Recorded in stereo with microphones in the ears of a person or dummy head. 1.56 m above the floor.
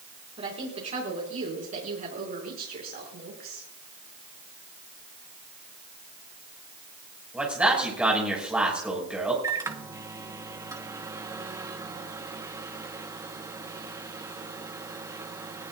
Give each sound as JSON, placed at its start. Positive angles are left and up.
{"t": 0.4, "sound": "a woman speaking", "side_deg": -35, "distance_m": 5.5}
{"t": 7.3, "sound": "a man speaking", "side_deg": -5, "distance_m": 6.0}
{"t": 9.4, "sound": "a microwave", "side_deg": -20, "distance_m": 1.2}